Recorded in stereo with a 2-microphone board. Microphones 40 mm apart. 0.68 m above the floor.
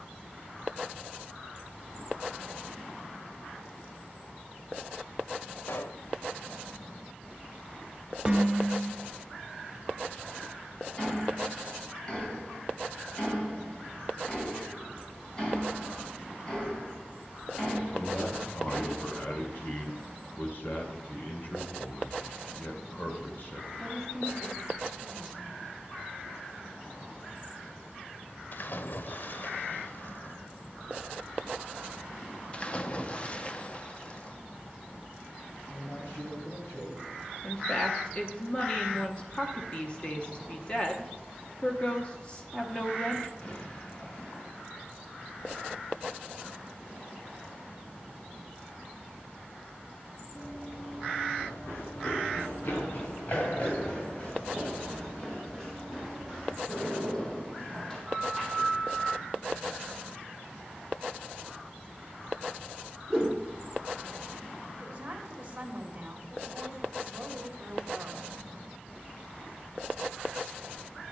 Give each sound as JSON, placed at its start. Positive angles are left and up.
{"t": 5.7, "sound": "a pop", "side_deg": 60, "distance_m": 0.6}
{"t": 8.2, "sound": "dishes clattering", "side_deg": -15, "distance_m": 4.5}
{"t": 11.0, "sound": "ticking", "side_deg": 20, "distance_m": 4.0}
{"t": 17.9, "sound": "a man speaking", "side_deg": 50, "distance_m": 2.5}
{"t": 23.8, "sound": "a woman speaking", "side_deg": 0, "distance_m": 4.5}
{"t": 28.5, "sound": "a splash", "side_deg": 55, "distance_m": 0.8}
{"t": 32.5, "sound": "a splash", "side_deg": 30, "distance_m": 0.9}
{"t": 35.7, "sound": "a man speaking", "side_deg": 60, "distance_m": 4.5}
{"t": 37.4, "sound": "a woman speaking", "side_deg": 30, "distance_m": 1.0}
{"t": 43.4, "sound": "an explosion", "side_deg": 25, "distance_m": 2.0}
{"t": 50.4, "sound": "running footsteps", "side_deg": 80, "distance_m": 3.5}
{"t": 56.7, "sound": "a sliding door", "side_deg": 15, "distance_m": 4.0}
{"t": 63.1, "sound": "a whoosh", "side_deg": 0, "distance_m": 5.5}
{"t": 64.8, "sound": "a woman speaking", "side_deg": -30, "distance_m": 2.0}